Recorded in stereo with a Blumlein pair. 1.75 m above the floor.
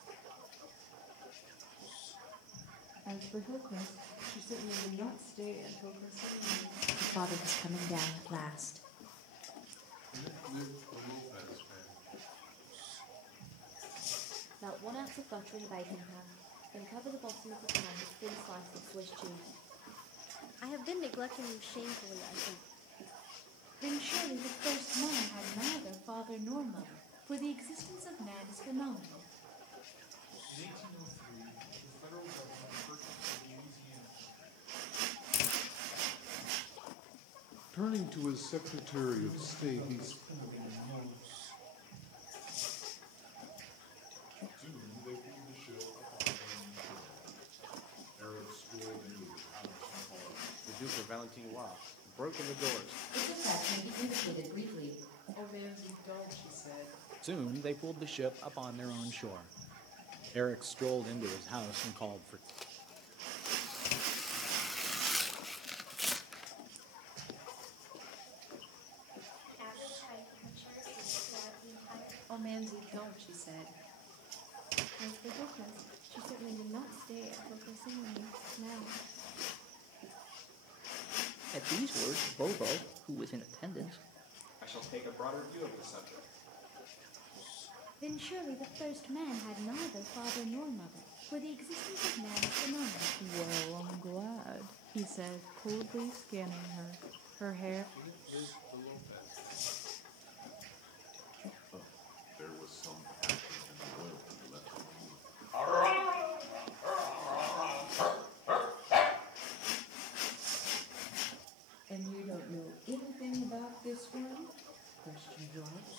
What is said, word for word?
As for Hillcrest, she certainly will not stay until Christmas. Her father was coming down at last. Now, one ounce of butter in a baking pan. Then cover the bottom of the pan with thin slices of Swiss cheese. I have been neglecting you shamefully, I think. Then surely the first man had neither father nor mother, for the existence of man is phenomenal. In eighteen oh three, the federal government purchased Louisiana. Turning to his Secretary of State, he's the Duke of Valentine Roy broke in the doors. This attack may be indicated briefly. Oh, man, you don't, she said. Soon, they pulled the ship up on their own shore. Eric strolled into his house and called for... Oh, Mamsie, don't, she said. As for Hillcrest, she certainly did not stay at Hillcrest now. At these words, Bobo, who was in attendance, I shall take a broader view of the subject. Then surely the first man had neither father nor mother, for the existence of man is phenomenal. Well, I'm glad, he said, coldly scanning her. Her hair... There was some passion in the loyalty left in you. And you don't know anything about this one? Questioned George.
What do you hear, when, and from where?
3.0 s a woman speaking: 5° right, 2.5 m; by 7.5 s 80° left, 3 m
7.0 s a woman speaking: 15° left, 1.5 m
10.1 s a man speaking: 40° left, 4 m
14.6 s a woman speaking: 25° right, 1.1 m
20.6 s a woman speaking: 25° left, 0.6 m
23.8 s a woman speaking: 5° right, 2.5 m
30.5 s a man speaking: 55° left, 4.5 m
35.3 s a camera shutter: 25° left, 0.8 m
37.7 s a man speaking: 30° left, 0.9 m
39.1 s a man speaking: 70° right, 2.0 m
44.6 s a man speaking: straight ahead, 3.5 m
50.7 s a man speaking: 10° left, 1.1 m
53.1 s a woman speaking: 70° left, 5 m
55.4 s a woman speaking: 60° left, 3 m
57.2 s a man speaking: 20° right, 0.6 m
62.5 s tearing paper: 5° left, 0.6 m
69.5 s a woman speaking: 55° left, 4 m
72.3 s a woman speaking: 35° right, 1.9 m
75.0 s a woman speaking: 30° right, 1.7 m
81.5 s a man speaking: straight ahead, 1.0 m
84.6 s a man speaking: 45° left, 3.5 m
88.0 s a woman speaking: 5° right, 1.0 m
93.2 s a woman speaking: 20° right, 0.5 m
98.0 s a man speaking: 70° left, 0.6 m
101.7 s a man speaking: 25° left, 3 m
105.5 s a dog barking: 45° left, 4 m
111.9 s a woman speaking: 5° left, 2 m